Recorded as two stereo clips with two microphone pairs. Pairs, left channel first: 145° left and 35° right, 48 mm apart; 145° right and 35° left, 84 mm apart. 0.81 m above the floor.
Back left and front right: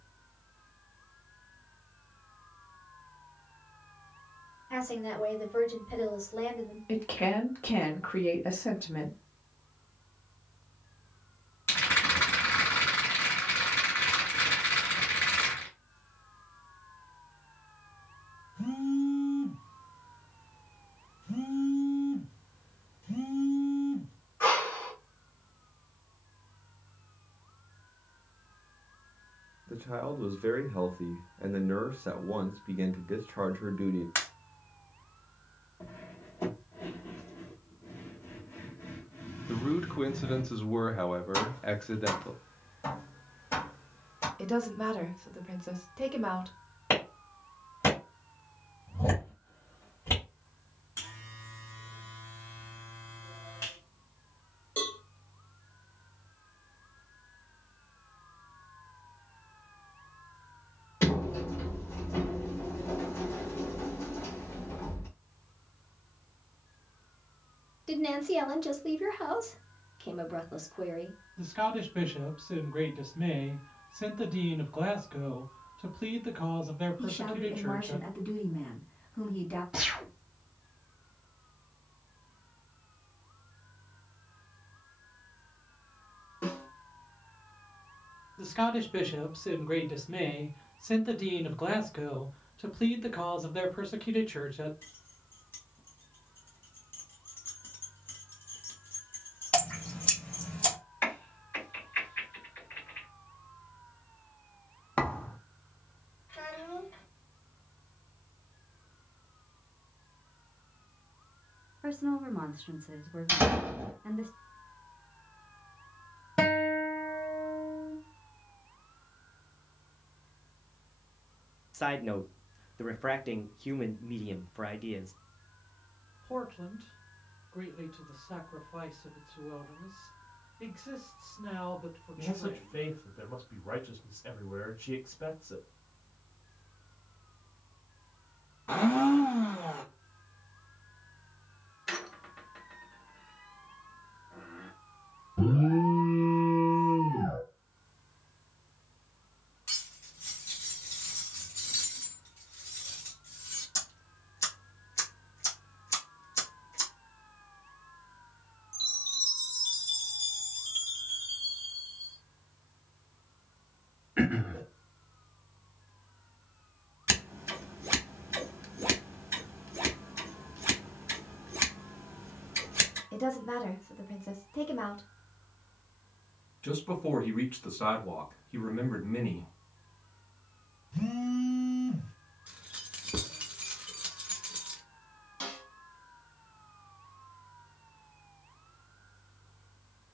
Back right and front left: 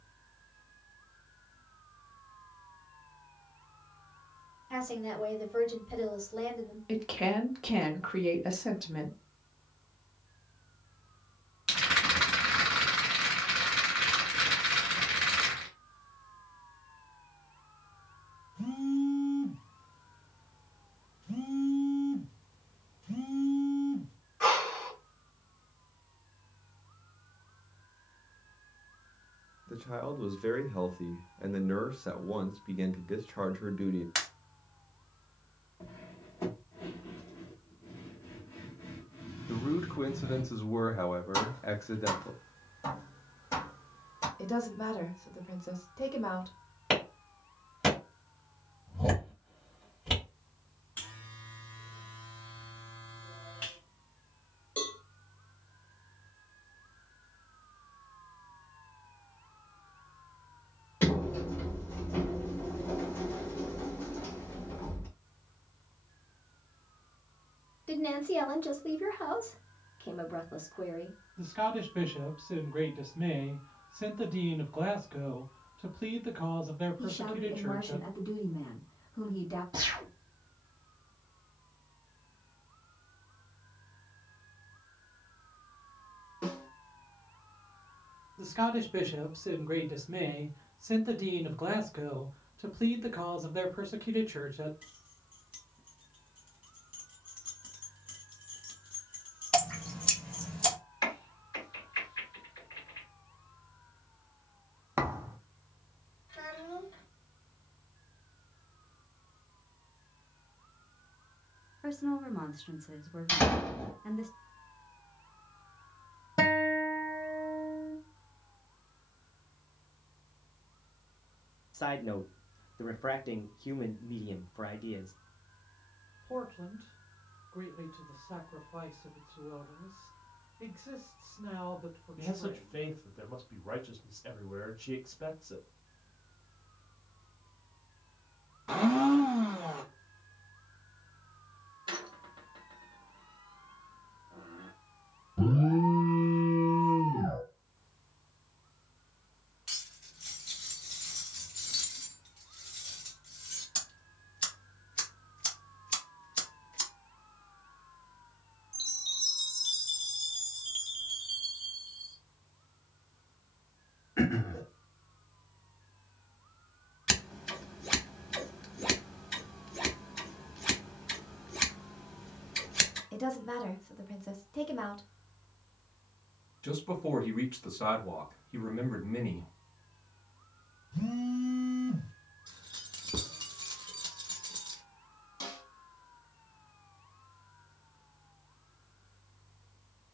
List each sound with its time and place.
4.7 s a woman speaking: 130° left, 1.6 m
6.9 s a woman speaking: 115° left, 0.9 m
11.7 s a rattle: 120° left, 1.6 m
18.6 s a phone buzzing: 120° left, 1.1 m
24.4 s breathing: 130° left, 1.7 m
29.7 s a man speaking: 45° right, 0.5 m
34.1 s a pop: 125° left, 1.2 m
35.8 s cutlery clinking: 155° left, 1.0 m
39.5 s a man speaking: 150° right, 0.5 m
41.3 s tapping: 160° left, 1.5 m
44.4 s a woman speaking: 110° right, 0.7 m
46.9 s a clap: 125° left, 1.5 m
51.0 s a buzzer: 145° left, 1.2 m
54.8 s a cowbell: 155° left, 0.9 m
61.0 s a sliding door: 150° left, 0.8 m
67.9 s a woman speaking: 115° right, 0.8 m
71.4 s a man speaking: 15° right, 0.9 m
77.0 s a woman speaking: 175° right, 1.4 m
79.7 s a gunshot: 40° left, 1.1 m
86.4 s a snare drum: 150° left, 1.3 m
88.4 s a man speaking: 75° left, 0.8 m
94.8 s keys jangling: 110° left, 1.2 m
99.5 s dripping: 145° left, 0.6 m
101.0 s a crack: 175° left, 1.2 m
105.0 s a thud: 95° left, 0.6 m
106.3 s a child speaking: 170° left, 1.4 m
111.8 s a woman speaking: 50° right, 0.5 m
113.3 s a door slam: 75° right, 0.8 m
116.4 s a guitar: 145° right, 1.0 m
121.7 s a man speaking: 130° right, 0.5 m
126.2 s a man speaking: 50° left, 1.1 m
132.2 s a man speaking: 130° left, 1.8 m
138.7 s a blender: 120° left, 1.2 m
141.9 s a squeak: 50° left, 0.5 m
145.4 s an alarm: 140° left, 1.7 m
149.7 s cutlery clinking: 120° left, 1.3 m
153.8 s ticking: 140° left, 0.9 m
158.7 s a chime: 125° left, 1.5 m
164.2 s throat clearing: 95° right, 0.5 m
167.1 s scissors: 60° right, 0.7 m
173.1 s a woman speaking: 125° left, 0.9 m
176.6 s a man speaking: straight behind, 1.7 m
180.9 s a phone buzzing: 145° right, 0.8 m
182.5 s keys jangling: 20° left, 0.5 m
185.4 s a snare drum: 170° right, 1.4 m